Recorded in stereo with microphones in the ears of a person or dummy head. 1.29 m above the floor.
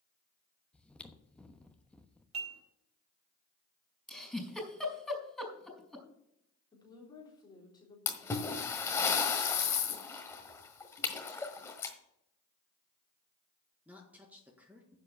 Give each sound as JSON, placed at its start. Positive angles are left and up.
{"t": 0.7, "sound": "chewing", "side_deg": 10, "distance_m": 1.0}
{"t": 2.3, "sound": "dishes clattering", "side_deg": -35, "distance_m": 4.0}
{"t": 4.1, "sound": "a giggle", "side_deg": 5, "distance_m": 5.0}
{"t": 6.7, "sound": "a woman speaking", "side_deg": 20, "distance_m": 3.5}
{"t": 8.1, "sound": "a splash", "side_deg": 15, "distance_m": 1.4}
{"t": 13.8, "sound": "a woman speaking", "side_deg": -5, "distance_m": 1.5}